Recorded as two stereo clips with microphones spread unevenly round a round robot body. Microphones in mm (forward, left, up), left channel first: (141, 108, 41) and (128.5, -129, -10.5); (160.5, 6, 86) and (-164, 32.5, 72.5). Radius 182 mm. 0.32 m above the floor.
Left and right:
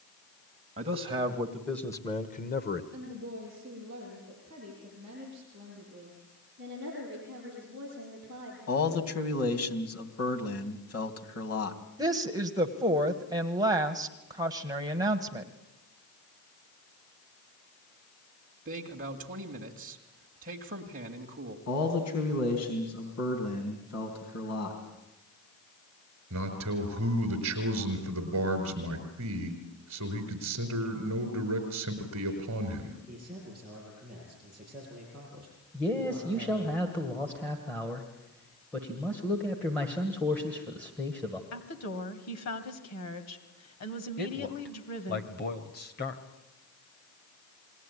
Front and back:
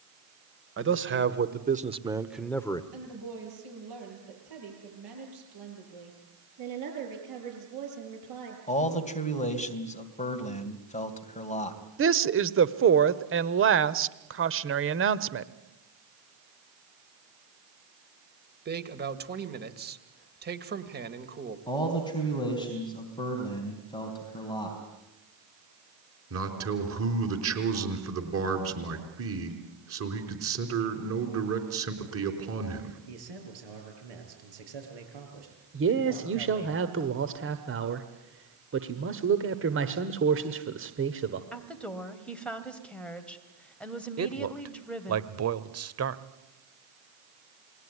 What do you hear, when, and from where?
0.8 s a man speaking: 145° right, 2.0 m; by 2.8 s 65° left, 1.4 m
2.9 s a woman speaking: 165° right, 10 m
6.6 s a woman speaking: 150° right, 7.5 m
8.7 s a man speaking: 65° left, 3 m
12.0 s a woman speaking: 150° right, 1.1 m
18.6 s a man speaking: 130° right, 1.9 m
21.7 s a man speaking: 70° left, 4 m
26.3 s a man speaking: 135° right, 4 m
33.1 s a man speaking: straight behind, 8 m
35.7 s a man speaking: 175° right, 1.5 m
41.5 s a woman speaking: 85° left, 2.5 m
44.2 s a man speaking: 145° left, 1.3 m